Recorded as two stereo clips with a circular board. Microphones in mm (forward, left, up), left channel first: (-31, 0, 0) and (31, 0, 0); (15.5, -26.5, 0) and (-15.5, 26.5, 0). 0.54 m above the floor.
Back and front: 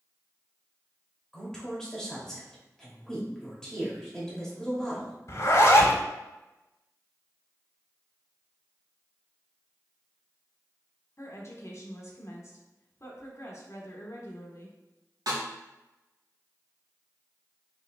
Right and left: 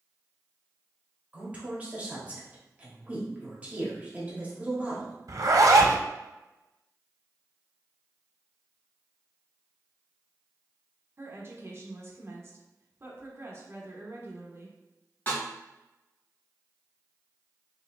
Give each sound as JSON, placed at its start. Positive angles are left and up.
{"t": 1.3, "sound": "a woman speaking", "azimuth_deg": 120, "distance_m": 1.3}
{"t": 5.3, "sound": "a zipper", "azimuth_deg": 145, "distance_m": 0.7}
{"t": 11.2, "sound": "a woman speaking", "azimuth_deg": 155, "distance_m": 1.0}
{"t": 15.3, "sound": "a snare drum", "azimuth_deg": 0, "distance_m": 1.5}